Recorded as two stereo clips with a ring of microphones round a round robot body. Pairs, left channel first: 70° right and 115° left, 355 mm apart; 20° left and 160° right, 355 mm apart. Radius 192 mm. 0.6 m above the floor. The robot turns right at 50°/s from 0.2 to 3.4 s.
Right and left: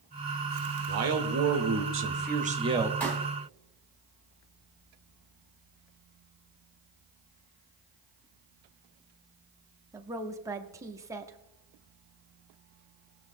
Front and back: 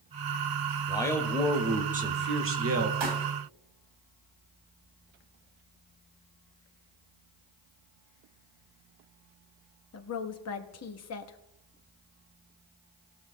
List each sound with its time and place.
0.9 s a man speaking: 90° left, 1.3 m; by 2.9 s 165° right, 1.3 m
3.0 s a pop: 155° right, 2.5 m; by 3.2 s 145° right, 2.5 m
9.9 s a woman speaking: 35° left, 1.0 m